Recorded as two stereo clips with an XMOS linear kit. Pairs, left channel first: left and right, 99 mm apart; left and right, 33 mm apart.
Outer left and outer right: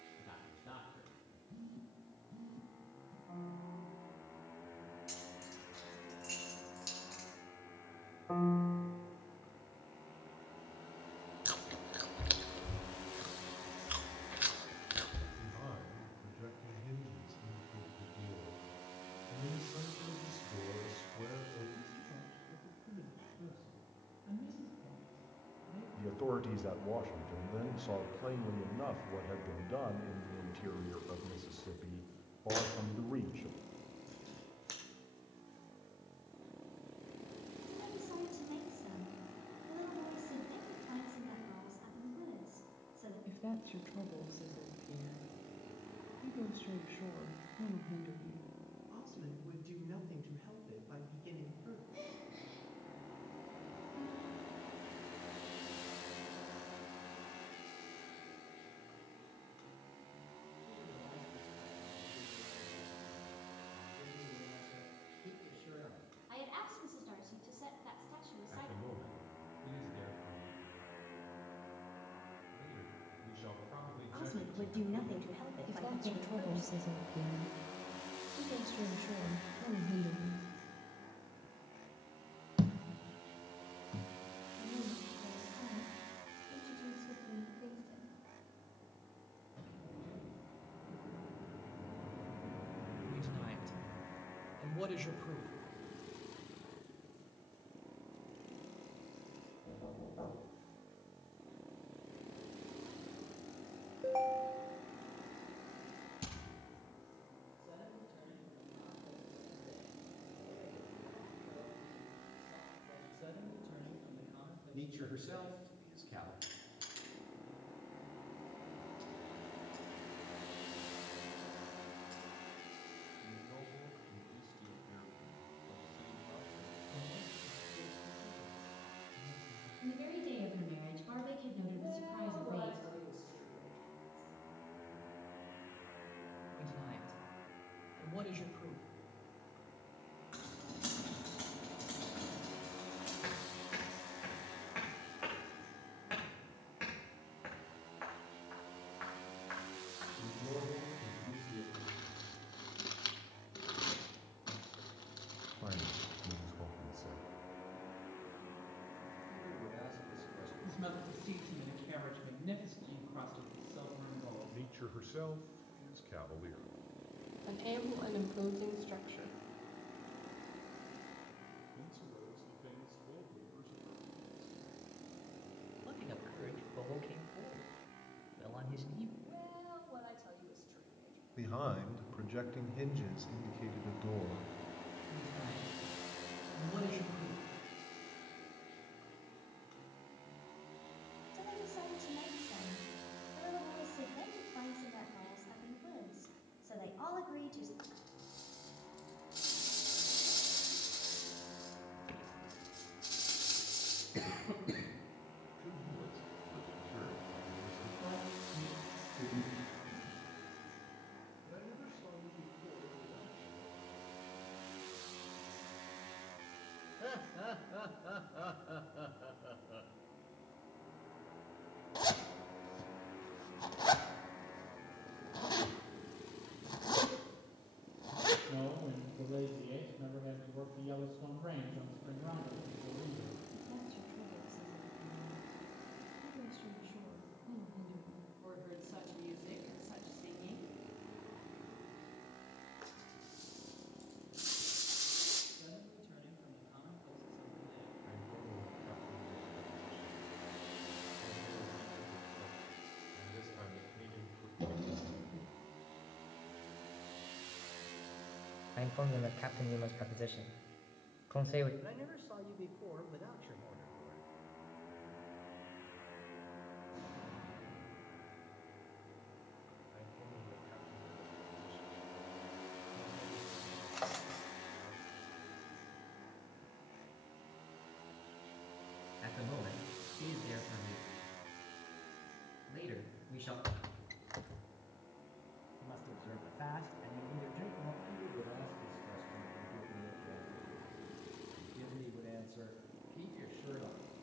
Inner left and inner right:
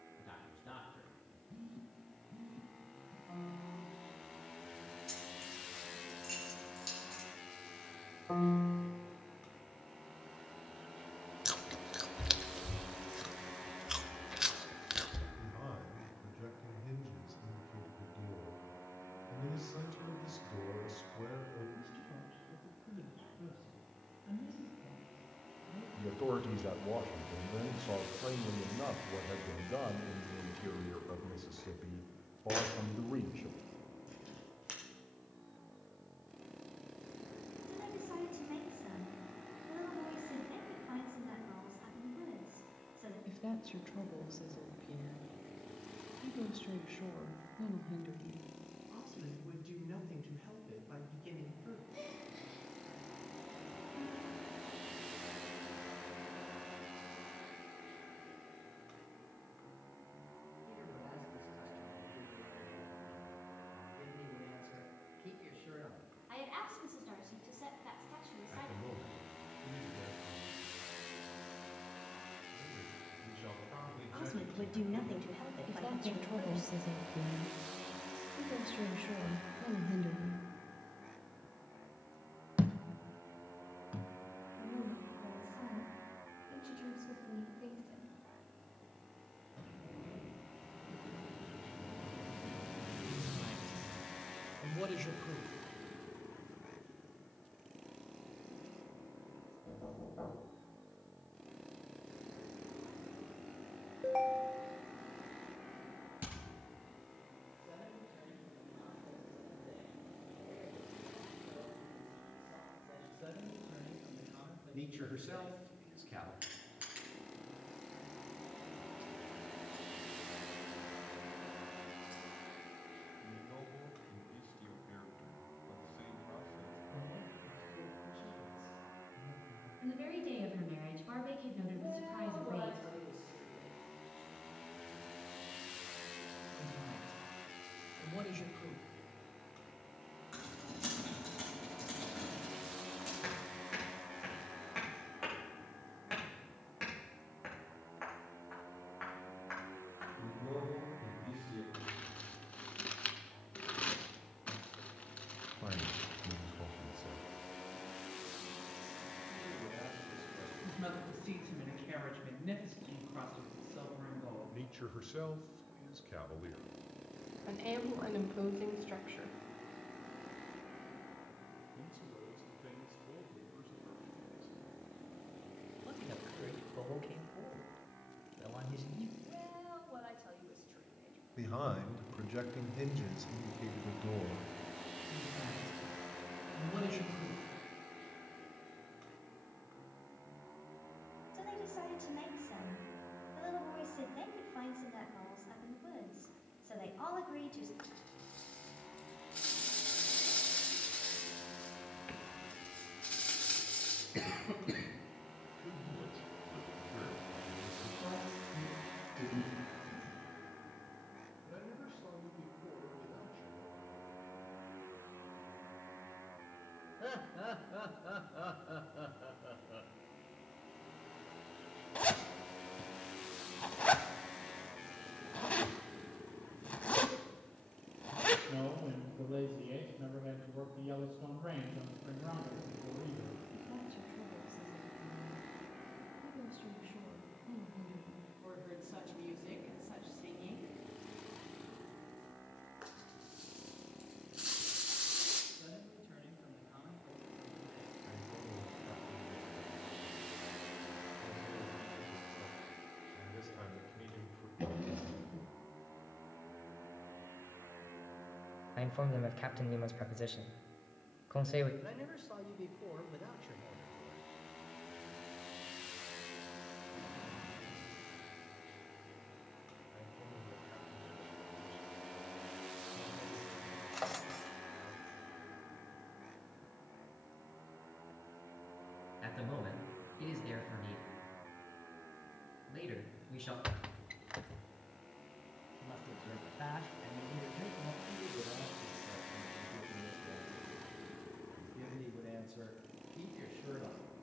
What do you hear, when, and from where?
0.2 s a man speaking: 15° left (ahead or behind), 2.5 m
1.5 s a phone buzzing: 40° right (ahead or behind), 1.2 m
3.3 s a piano: 50° right (ahead or behind), 6 m
5.1 s keys jangling: 5° right (ahead or behind), 4.5 m
8.3 s a piano: 5° left (ahead or behind), 0.8 m
11.4 s chewing: 15° right (ahead or behind), 0.6 m
15.4 s a man speaking: 5° right (ahead or behind), 1.7 m
21.8 s a woman speaking: 30° right (ahead or behind), 4 m
26.0 s a man speaking: centre (ahead or behind), 1.2 m
32.5 s a camera shutter: 30° right (ahead or behind), 3 m
37.7 s a woman speaking: 65° right (ahead or behind), 3 m
43.3 s a woman speaking: 20° left (ahead or behind), 1.2 m
48.9 s a woman speaking: 25° right (ahead or behind), 3.5 m
51.9 s a gasp: 15° right (ahead or behind), 6.5 m
54.0 s a guitar: 15° right (ahead or behind), 3 m
60.7 s a man speaking: 55° right (ahead or behind), 3 m
66.3 s a woman speaking: 45° right (ahead or behind), 3.5 m
68.5 s a man speaking: 35° right (ahead or behind), 2 m
74.1 s a woman speaking: 25° right (ahead or behind), 1.8 m
75.7 s a woman speaking: 35° right (ahead or behind), 1.1 m
82.6 s a thud: 50° right (ahead or behind), 0.7 m
84.6 s a woman speaking: 35° right (ahead or behind), 5.5 m
89.6 s a sliding door: centre (ahead or behind), 7 m
93.1 s a man speaking: centre (ahead or behind), 0.9 m
99.7 s knocking: 45° left (ahead or behind), 1.4 m
104.0 s a ringtone: 30° right (ahead or behind), 0.5 m
106.2 s hammering: 65° right (ahead or behind), 4 m
107.6 s a man speaking: 50° right (ahead or behind), 5.5 m
113.1 s a man speaking: 70° right (ahead or behind), 3 m
114.7 s a man speaking: 50° right (ahead or behind), 3 m
116.4 s crushing: 50° right (ahead or behind), 5 m
123.2 s a man speaking: 50° left (ahead or behind), 1.6 m
126.9 s a man speaking: 35° right (ahead or behind), 3 m
129.8 s a woman speaking: 65° right (ahead or behind), 4 m
131.7 s a woman speaking: 35° right (ahead or behind), 5.5 m
136.5 s a man speaking: 10° left (ahead or behind), 1.4 m
140.3 s typing on a keyboard: 15° right (ahead or behind), 7 m
143.2 s hammering: 10° right (ahead or behind), 6.5 m
150.2 s a man speaking: 5° right (ahead or behind), 7.5 m
151.7 s crumpling: 45° left (ahead or behind), 1.0 m
155.6 s a man speaking: 30° right (ahead or behind), 1.3 m
159.3 s a man speaking: 5° left (ahead or behind), 3 m
160.6 s a woman speaking: 45° right (ahead or behind), 4.5 m
164.5 s a man speaking: 20° right (ahead or behind), 0.9 m
167.5 s a woman speaking: 55° right (ahead or behind), 1.4 m
171.8 s a man speaking: 55° right (ahead or behind), 4.5 m
175.9 s a man speaking: 5° right (ahead or behind), 1.6 m
179.2 s a woman speaking: 40° right (ahead or behind), 2.0 m
181.4 s a man speaking: 10° left (ahead or behind), 1.1 m
185.1 s a man speaking: 5° left (ahead or behind), 5 m
191.3 s a woman speaking: 40° left (ahead or behind), 2.5 m
197.8 s a rattle: 45° left (ahead or behind), 1.6 m
204.1 s a cough: 35° right (ahead or behind), 4.5 m
205.6 s a man speaking: 30° right (ahead or behind), 3.5 m
208.0 s a woman speaking: 10° left (ahead or behind), 4 m
211.5 s a man speaking: 25° right (ahead or behind), 6 m
217.0 s laughter: 5° left (ahead or behind), 0.9 m
221.9 s a zipper: 45° left (ahead or behind), 0.8 m
228.5 s a man speaking: 45° right (ahead or behind), 2 m
233.5 s a woman speaking: 65° right (ahead or behind), 3 m
238.4 s a woman speaking: 25° right (ahead or behind), 3 m
242.8 s a rattle: 30° right (ahead or behind), 2.5 m
245.5 s a man speaking: 60° right (ahead or behind), 3 m
248.1 s a man speaking: 5° right (ahead or behind), 1.6 m
254.6 s a drawer: 55° right (ahead or behind), 3 m
258.8 s a man speaking: 15° left (ahead or behind), 1.0 m
261.8 s a man speaking: 20° right (ahead or behind), 1.1 m
266.9 s an explosion: 35° right (ahead or behind), 4.5 m
269.9 s a man speaking: 5° left (ahead or behind), 2.5 m
273.9 s a drawer: centre (ahead or behind), 0.6 m
279.2 s a man speaking: 15° left (ahead or behind), 4 m
283.6 s a squeak: 35° right (ahead or behind), 0.5 m
285.8 s a man speaking: 30° left (ahead or behind), 1.8 m
288.0 s a man speaking: 25° right (ahead or behind), 3 m